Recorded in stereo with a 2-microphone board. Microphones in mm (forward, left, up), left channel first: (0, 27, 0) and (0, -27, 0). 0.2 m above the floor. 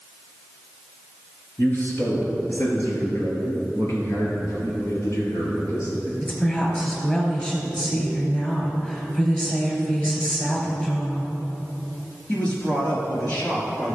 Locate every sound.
1.6 s a man speaking: 35° left (ahead or behind), 3.5 m; by 6.1 s 60° left (ahead or behind), 5 m
6.2 s a woman speaking: 25° left (ahead or behind), 3.5 m
12.3 s a man speaking: 25° left (ahead or behind), 3 m